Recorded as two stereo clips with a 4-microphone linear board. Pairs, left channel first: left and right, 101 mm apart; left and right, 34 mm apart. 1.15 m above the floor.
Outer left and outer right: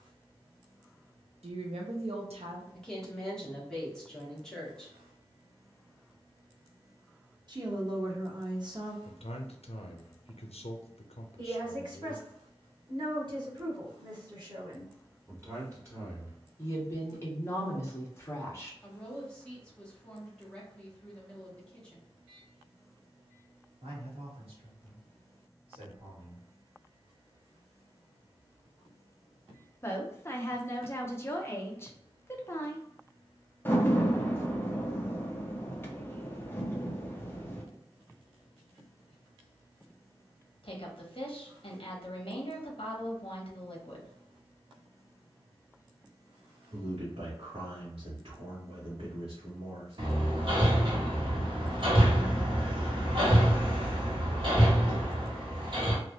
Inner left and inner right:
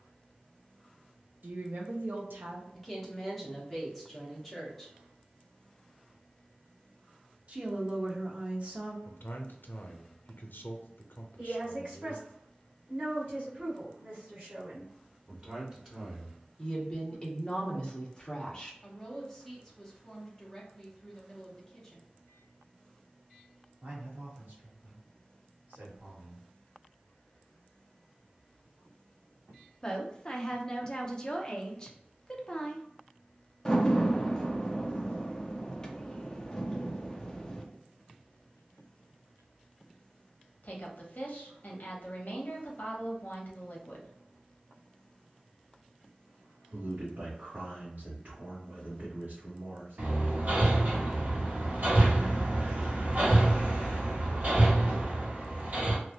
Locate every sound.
1.4 s a woman speaking: 85° right, 0.6 m
2.7 s a woman speaking: 5° left (ahead or behind), 1.4 m
7.5 s a woman speaking: 45° right (ahead or behind), 1.0 m
9.1 s a man speaking: 85° left, 0.5 m
11.4 s a woman speaking: 50° right (ahead or behind), 1.2 m
15.3 s a man speaking: 30° right (ahead or behind), 1.1 m
16.6 s a woman speaking: 25° left (ahead or behind), 1.1 m
18.8 s a woman speaking: 10° left (ahead or behind), 1.2 m
23.8 s a man speaking: 65° right (ahead or behind), 1.6 m
29.8 s a woman speaking: 25° left (ahead or behind), 0.7 m
33.6 s a door slam: 20° left (ahead or behind), 0.7 m
40.6 s a woman speaking: 60° left (ahead or behind), 1.0 m
46.7 s a man speaking: 70° right (ahead or behind), 1.2 m
50.0 s hammering: 55° right (ahead or behind), 1.1 m